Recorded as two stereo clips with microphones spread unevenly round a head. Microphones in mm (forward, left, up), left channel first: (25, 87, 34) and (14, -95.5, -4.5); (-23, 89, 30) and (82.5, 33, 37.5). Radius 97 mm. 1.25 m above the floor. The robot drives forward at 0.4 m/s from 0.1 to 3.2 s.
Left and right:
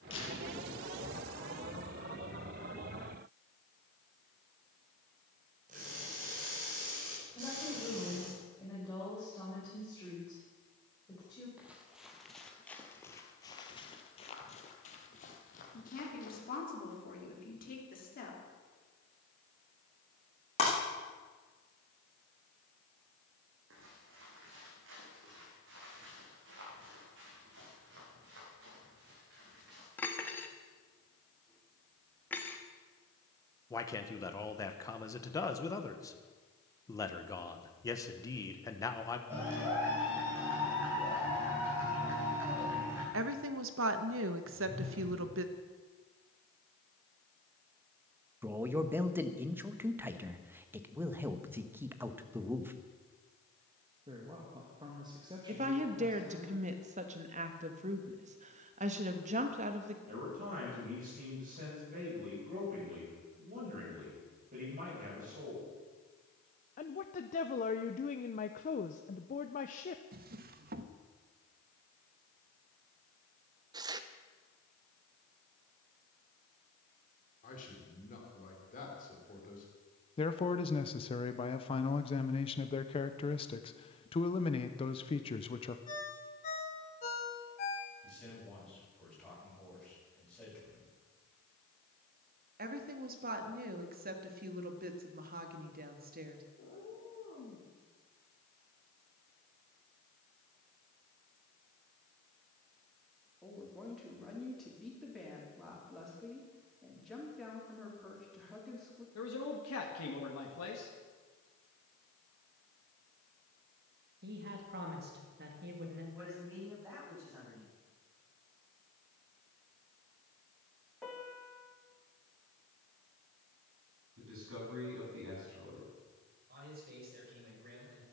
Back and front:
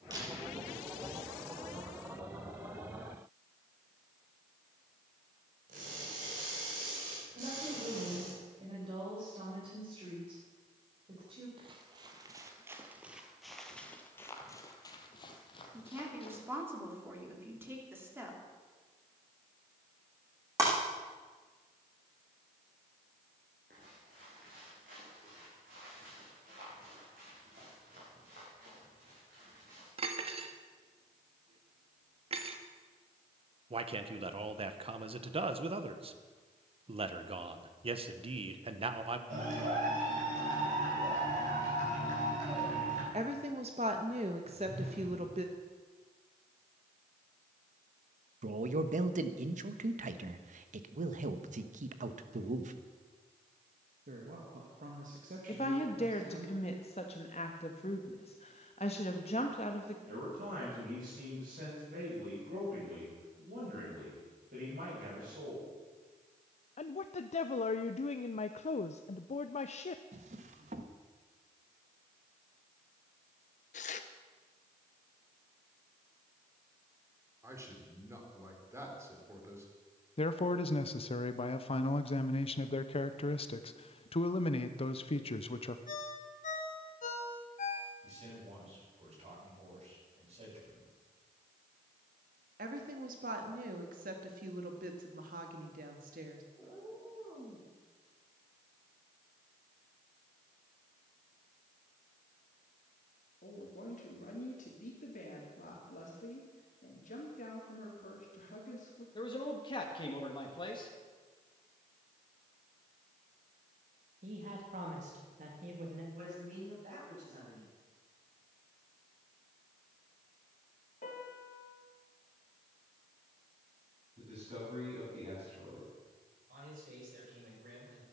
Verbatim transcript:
Collecting glimmers in a dull Stomerton street with two... He can't be responsible for you if you take the step. Why can't you let all that come as it does with others? Let her gone. Yes, indeed. And now I'm... Everything was bought new except a few little bits. Draw your belt an inch or two tighter. It will help to keep out the wolf. Very well. Upon this exception... If I had dared to commit such an act of rudeness, I should have jumped out of the... There were times when he seemed to sense vaguely, gropingly, wonderingly, that he might have a soul. And what the devil are you doing in my clothes and aboard my ship? I should not like that, said Porthos. Therefore it is necessary, by a final examination of their characteristics, to eliminate those features which are... He sent at once for his talking horse and said to him, Everything was bought new except a few little bits of mahogany downstairs. Oh, we're going to run you to beat the band, laughed Leslie, and jumped down from her perch to hug and squeak. There was an old cat came over to my place. He had promised that he would never... What is the meaning of that which is underneath? The discovery of the asteroid. On his face there came a grim and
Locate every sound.
0.1 s a camera shutter: 30° left, 5.5 m
5.7 s crushing: 45° right, 6 m
7.3 s a woman speaking: 10° left, 5 m
11.6 s footsteps: straight ahead, 1.9 m; by 16.4 s 120° left, 2.5 m
15.7 s a woman speaking: 45° left, 3 m
20.6 s breaking glass: 35° left, 7 m
23.7 s footsteps: 75° right, 4.5 m; by 29.9 s 65° right, 8 m
30.0 s cutlery clinking: 10° left, 1.4 m
33.7 s a man speaking: 10° left, 1.3 m
39.3 s a clap: 15° right, 6.5 m
43.1 s a woman speaking: 85° right, 1.1 m
44.5 s a whoosh: 45° right, 1.6 m
48.4 s a man speaking: 15° right, 1.2 m
54.1 s a man speaking: 30° right, 2.0 m
55.5 s a woman speaking: 150° right, 1.3 m
60.1 s a man speaking: 50° right, 8 m
66.8 s a woman speaking: 140° left, 0.5 m
70.1 s a drawer: 50° right, 0.7 m
73.7 s tearing paper: 165° right, 0.5 m
77.4 s a man speaking: 40° left, 4 m
80.2 s a man speaking: 155° left, 0.8 m
85.9 s a ringtone: 140° left, 3 m
88.0 s a man speaking: straight ahead, 7.5 m
92.6 s a woman speaking: 50° right, 1.7 m
96.6 s a cat meowing: 30° left, 7 m
103.4 s a woman speaking: 175° left, 3.5 m
109.2 s a man speaking: 100° left, 1.9 m
114.2 s a man speaking: 65° right, 2.5 m
116.1 s a man speaking: 15° right, 8.5 m
121.0 s a piano: 175° left, 2 m
124.2 s a man speaking: 85° right, 8.5 m
126.5 s a man speaking: 55° right, 5.5 m